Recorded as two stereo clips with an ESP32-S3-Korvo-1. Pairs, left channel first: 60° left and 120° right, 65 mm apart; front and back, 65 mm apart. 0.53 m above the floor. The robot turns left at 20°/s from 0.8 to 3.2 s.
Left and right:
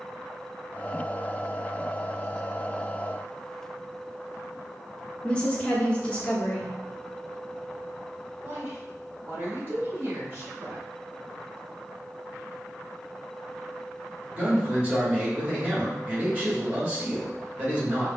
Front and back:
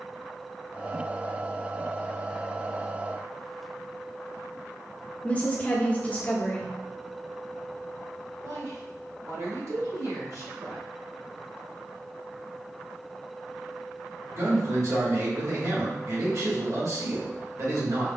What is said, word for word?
Missus Cabby's discovery. Why, what are you doing here? She cried. Gun points are made with a hammer and a chisel of steel that is not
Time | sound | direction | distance
5.2 | a woman speaking | 15° left | 1.1 m
8.4 | a woman speaking | 170° right | 1.7 m
14.3 | a man speaking | straight behind | 2 m